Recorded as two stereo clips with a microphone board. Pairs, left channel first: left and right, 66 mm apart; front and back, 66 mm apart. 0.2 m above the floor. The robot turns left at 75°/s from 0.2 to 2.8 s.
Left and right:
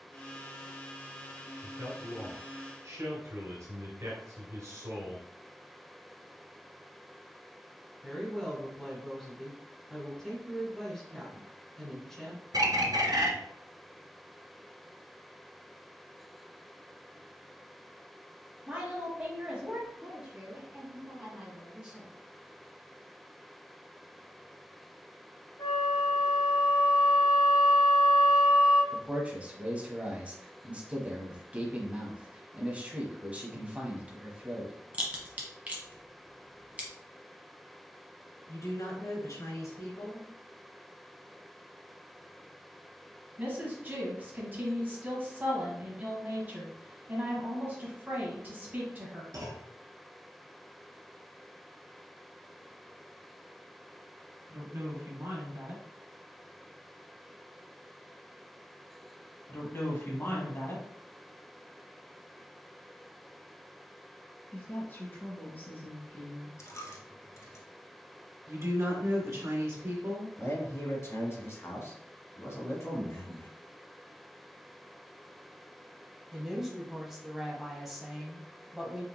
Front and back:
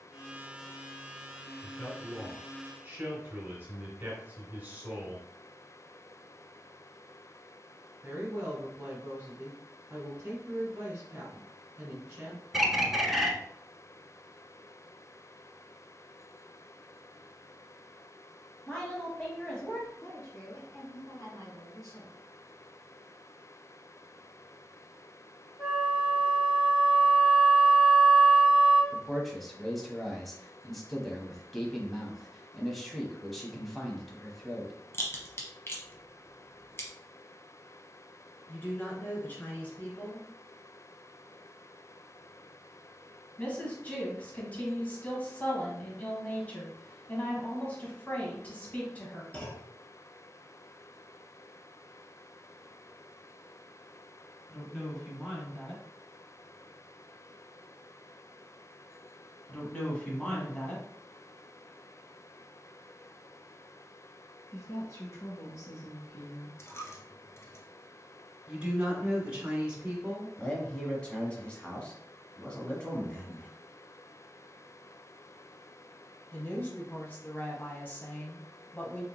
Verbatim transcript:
He felt lost, shelterless in the depths of his soul. "Very well," replied Rosalie. "I will take your advice, Captain, and enchant..." My little finger is worth more true, and people have my word to show. The portress raised her eyes and stood there with gaping mouth and a shriek which she confined to her throat. You do not know the Chinese people? Missus Jewkes continues still sullen and ill-natured, and I am almost afraid to speak to her. Don't know if you mind that. Don't know if you mind that. If that's your trouble, Missus Imperial. You do not know the Chinese people? When he returned to his house, he was a literal madman. The news reports the rabbi as saying, but we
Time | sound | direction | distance
1.6 | a man speaking | 35° right | 1.6 m
8.0 | a woman speaking | 175° left | 1.1 m
12.5 | a bird | 95° right | 0.7 m
18.7 | a woman speaking | 50° right | 1.1 m
20.0 | a woman speaking | 15° right | 1.8 m
25.6 | a flute | 100° left | 1.1 m
28.9 | a man speaking | 85° right | 1.0 m
34.9 | a crack | 30° right | 1.1 m
38.5 | a woman speaking | 60° left | 2 m
43.4 | a woman speaking | 50° right | 1.4 m
49.3 | a clunk | 70° right | 1.2 m
54.5 | a woman speaking | 90° right | 1.8 m
59.5 | a woman speaking | 60° left | 1.3 m
64.5 | a woman speaking | 35° left | 1.8 m
66.6 | a dropped coin | 45° left | 0.8 m
68.5 | a woman speaking | 115° right | 1.6 m
70.4 | a man speaking | 65° left | 1.4 m
76.3 | a woman speaking | 10° right | 1.1 m